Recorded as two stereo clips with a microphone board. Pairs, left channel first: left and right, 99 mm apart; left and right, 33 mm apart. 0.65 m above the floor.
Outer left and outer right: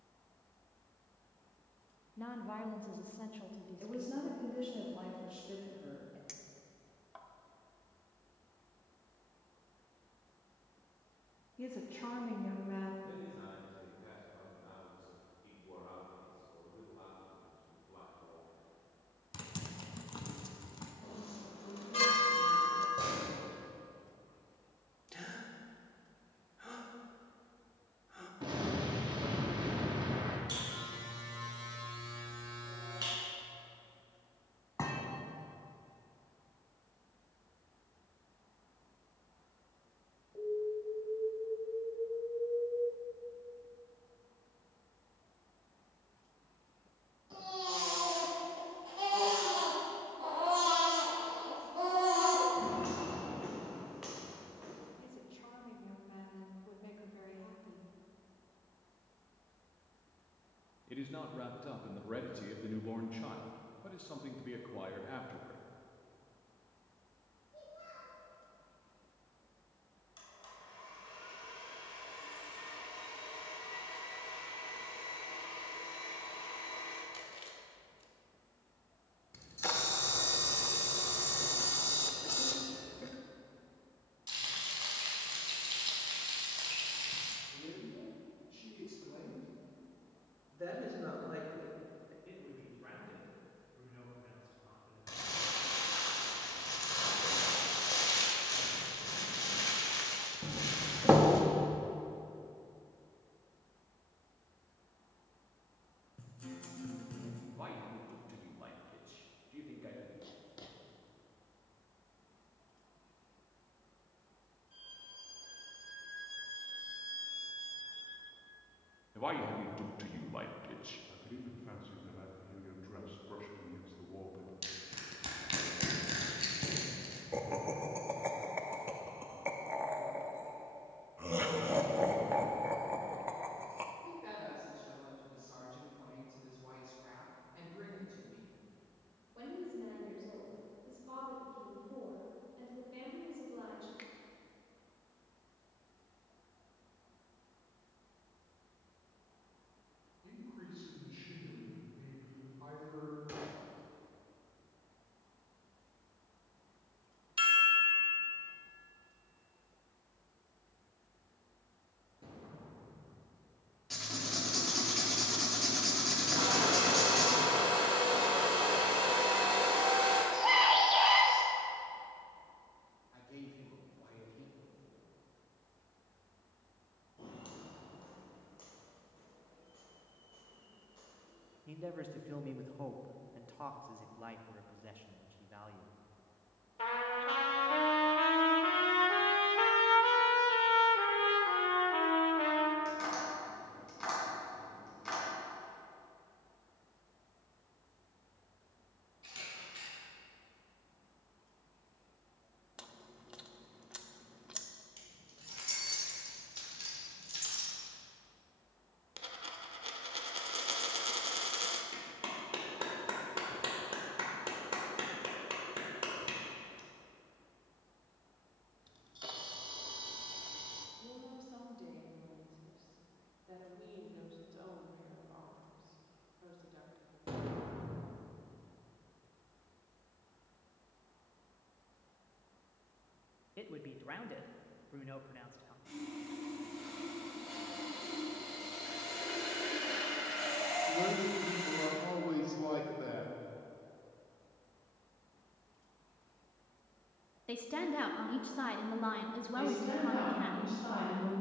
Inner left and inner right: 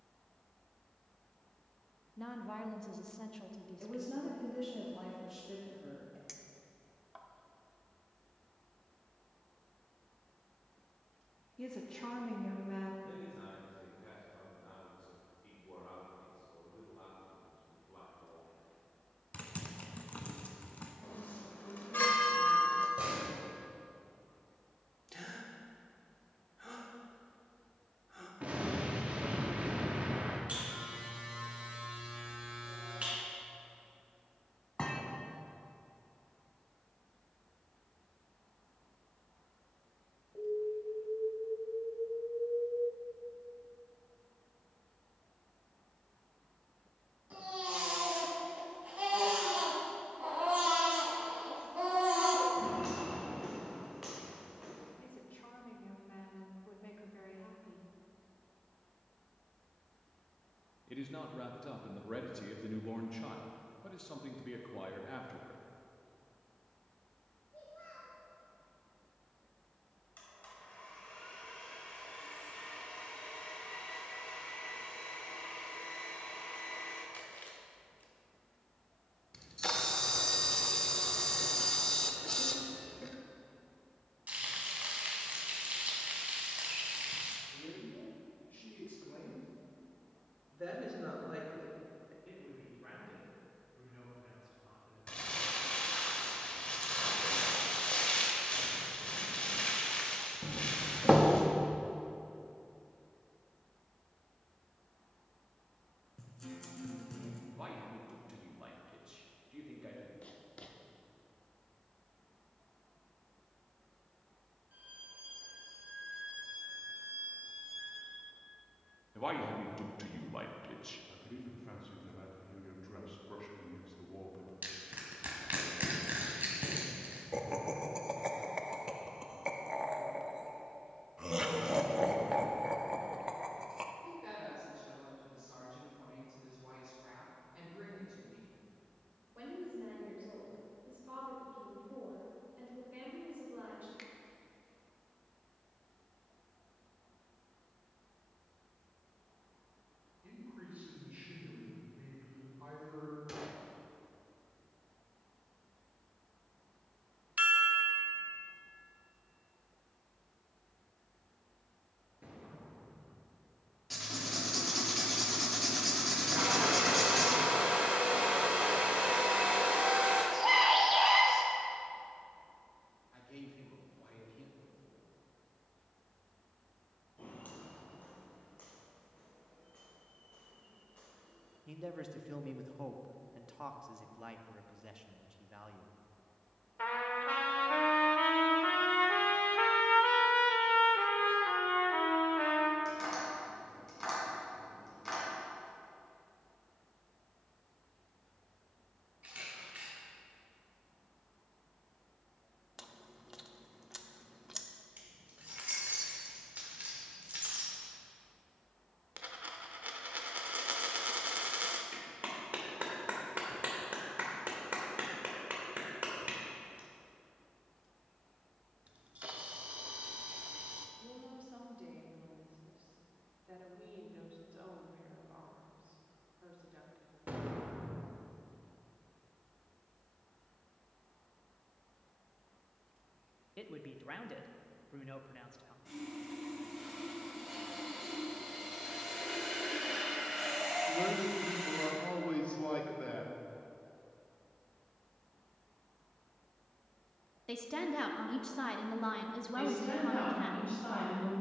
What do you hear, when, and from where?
2.2 s a woman speaking: 15° left (ahead or behind), 0.6 m
3.8 s a woman speaking: 15° right (ahead or behind), 0.9 m
6.3 s a clink: 5° right (ahead or behind), 0.7 m
11.6 s a woman speaking: 25° left (ahead or behind), 0.8 m
13.0 s a man speaking: 55° left (ahead or behind), 1.8 m
19.3 s typing on a keyboard: 50° left (ahead or behind), 0.9 m
21.0 s a chime: 75° left (ahead or behind), 1.0 m
23.0 s a door slam: 50° right (ahead or behind), 1.9 m
25.1 s a gasp: 5° left (ahead or behind), 1.0 m
28.4 s an explosion: 50° right (ahead or behind), 0.9 m
30.5 s a buzzer: 45° right (ahead or behind), 3 m
34.8 s a thud: 35° left (ahead or behind), 1.4 m
40.4 s an alarm: 25° left (ahead or behind), 2.5 m
47.3 s a baby crying: 60° right (ahead or behind), 3 m
52.5 s footsteps: 30° left (ahead or behind), 2.5 m; by 54.9 s 20° right (ahead or behind), 3 m
55.0 s a woman speaking: 65° left (ahead or behind), 1.3 m
60.9 s a man speaking: 15° left (ahead or behind), 0.6 m
67.5 s a child speaking: 75° left (ahead or behind), 1.2 m
70.2 s a blender: 60° left (ahead or behind), 2.0 m
77.1 s chewing: 70° left (ahead or behind), 1.1 m
79.3 s a camera shutter: 25° left (ahead or behind), 0.8 m
84.3 s frying: 50° right (ahead or behind), 1.5 m
87.5 s a man speaking: 75° left (ahead or behind), 3 m
90.5 s a woman speaking: 25° right (ahead or behind), 1.9 m
92.2 s a man speaking: 15° right (ahead or behind), 2 m
95.1 s crumpling: 35° left (ahead or behind), 1.2 m
100.4 s a doorbell: 25° right (ahead or behind), 0.9 m
106.2 s a guitar: 10° left (ahead or behind), 1.5 m
107.5 s a man speaking: 25° right (ahead or behind), 1.2 m
110.2 s writing: 50° left (ahead or behind), 0.8 m
114.7 s a violin: 75° right (ahead or behind), 1.7 m
119.2 s a man speaking: 15° left (ahead or behind), 0.9 m
121.1 s a man speaking: 15° left (ahead or behind), 1.5 m
124.6 s crushing: 80° right, 1.4 m
127.3 s laughter: 25° right (ahead or behind), 0.7 m
134.0 s a woman speaking: 25° right (ahead or behind), 2 m
139.3 s a woman speaking: 65° right (ahead or behind), 2.5 m
144.0 s a finger snap: 20° left (ahead or behind), 0.8 m
150.2 s a man speaking: 65° right (ahead or behind), 3 m
153.3 s a gunshot: 20° right (ahead or behind), 0.7 m
157.4 s a chime: 65° right (ahead or behind), 0.6 m
162.2 s an explosion: 60° right (ahead or behind), 2 m
163.9 s writing: centre (ahead or behind), 1.7 m
166.4 s a hair dryer: 60° right (ahead or behind), 1.4 m
170.3 s a scream: 5° right (ahead or behind), 1.0 m
173.1 s a man speaking: 35° left (ahead or behind), 1.6 m
177.2 s footsteps: 50° left (ahead or behind), 0.9 m
181.7 s a man speaking: 20° right (ahead or behind), 0.6 m
186.8 s a trumpet: 80° left, 1.0 m
192.8 s tapping: 5° left (ahead or behind), 3.5 m
199.2 s a camera shutter: 55° right (ahead or behind), 1.6 m
202.8 s chewing: 10° right (ahead or behind), 0.6 m
205.0 s keys jangling: 65° right (ahead or behind), 1.6 m
209.2 s a dropped coin: 80° right, 0.7 m
211.9 s a clap: 60° right (ahead or behind), 1.3 m
218.9 s a camera shutter: 50° right (ahead or behind), 0.6 m
221.0 s a woman speaking: 60° right (ahead or behind), 1.5 m
227.3 s an explosion: 65° right (ahead or behind), 0.8 m
233.6 s a man speaking: 20° left (ahead or behind), 0.5 m
235.8 s sawing: centre (ahead or behind), 3 m
240.9 s a man speaking: 45° left (ahead or behind), 1.1 m
247.5 s a woman speaking: 15° left (ahead or behind), 0.8 m
249.6 s a woman speaking: 55° left (ahead or behind), 3 m